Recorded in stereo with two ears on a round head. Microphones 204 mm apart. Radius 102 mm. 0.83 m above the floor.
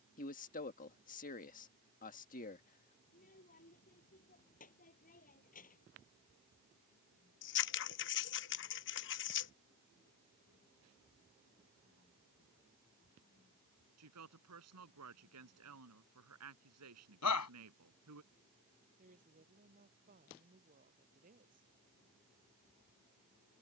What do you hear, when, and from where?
0.2 s a man speaking: 40° left (ahead or behind)
3.1 s a child speaking: 40° left (ahead or behind)
7.4 s scissors: 55° left (ahead or behind)
14.0 s a woman speaking: 80° right
17.2 s a shout: 80° left
19.0 s a woman speaking: 35° right (ahead or behind)